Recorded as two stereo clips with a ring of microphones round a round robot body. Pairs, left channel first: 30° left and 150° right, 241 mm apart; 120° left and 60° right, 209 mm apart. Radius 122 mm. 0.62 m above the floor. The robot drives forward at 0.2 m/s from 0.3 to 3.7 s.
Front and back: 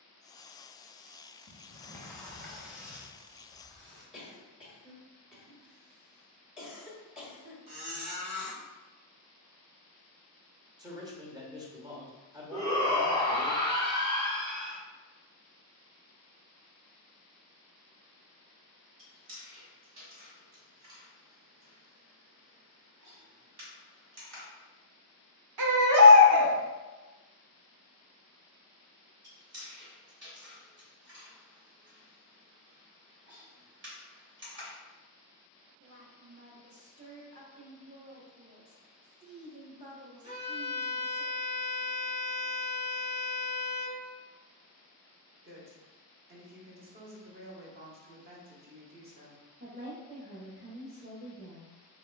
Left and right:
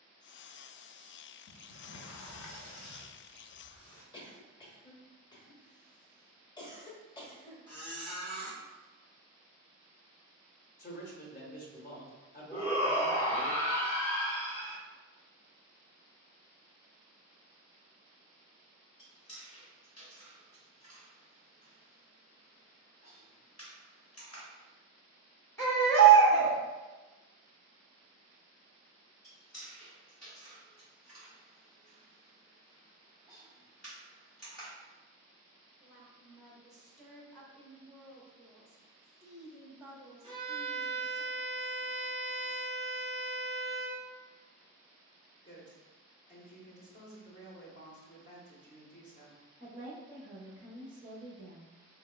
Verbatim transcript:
So Richmond, that bitch belonged. I'd want to call her, dude. Black mud was stirred up in whirlpools. Seething bubbles came to the surface. Good. And if you can dispose of the railway bombs to advantage, you may do so. At length they heard her coming slowly down.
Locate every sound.
1.5 s a sliding door: 100° left, 0.6 m; by 4.0 s 135° left, 0.8 m
4.1 s a cough: 125° left, 0.8 m
7.7 s a squeak: 155° right, 2.0 m
10.8 s a man speaking: 145° left, 0.8 m
12.5 s a shout: 155° right, 1.3 m
19.0 s chewing: 170° right, 1.6 m
25.6 s a baby crying: 160° right, 0.6 m
29.2 s chewing: 150° right, 1.9 m
35.8 s a woman speaking: 150° right, 0.7 m
40.2 s a violin: 95° right, 1.0 m
45.4 s a woman speaking: 165° left, 0.9 m
49.6 s a woman speaking: 115° right, 0.8 m